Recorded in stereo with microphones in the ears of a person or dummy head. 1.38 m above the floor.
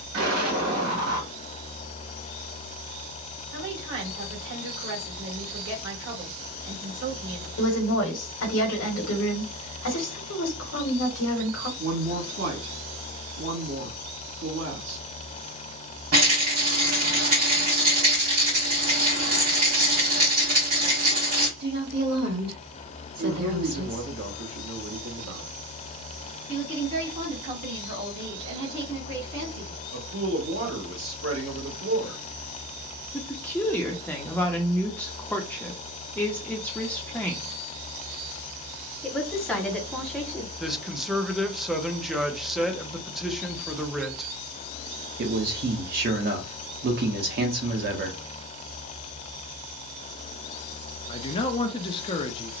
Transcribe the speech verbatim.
How many times have her tender caresses made me forget my troubles and consoled me? There was a noise at the other end of the room, as if something was climbing up the iron cup. One more flight. One more. The last. Do not be alarmed, said their hostess. There's no reason why the doctor should know anything about it. She was getting very fond of company in her old age and had taken a great fancy. A pool of water was spreading over the floor. The peculiar thing about a newt's courtship is its restraint. It was decided that Planchet should. This conservative southern judge said of the petition for the writ. It was he, sure enough, looking as handsome as ever. I do not want to discourage you,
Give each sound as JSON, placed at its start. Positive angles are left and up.
{"t": 0.1, "sound": "an explosion", "side_deg": -65, "distance_m": 1.4}
{"t": 3.5, "sound": "a woman speaking", "side_deg": -60, "distance_m": 1.3}
{"t": 7.6, "sound": "a woman speaking", "side_deg": 65, "distance_m": 1.1}
{"t": 11.8, "sound": "a woman speaking", "side_deg": -75, "distance_m": 1.7}
{"t": 16.1, "sound": "a rattle", "side_deg": -40, "distance_m": 1.4}
{"t": 21.6, "sound": "a woman speaking", "side_deg": -50, "distance_m": 1.2}
{"t": 23.2, "sound": "a man speaking", "side_deg": -80, "distance_m": 1.0}
{"t": 26.5, "sound": "a woman speaking", "side_deg": -30, "distance_m": 1.2}
{"t": 29.9, "sound": "a man speaking", "side_deg": -70, "distance_m": 1.3}
{"t": 33.1, "sound": "a woman speaking", "side_deg": 10, "distance_m": 0.5}
{"t": 39.0, "sound": "a woman speaking", "side_deg": 5, "distance_m": 0.5}
{"t": 40.6, "sound": "a woman speaking", "side_deg": 0, "distance_m": 0.7}
{"t": 45.2, "sound": "a man speaking", "side_deg": -50, "distance_m": 0.8}
{"t": 51.1, "sound": "a man speaking", "side_deg": 30, "distance_m": 0.6}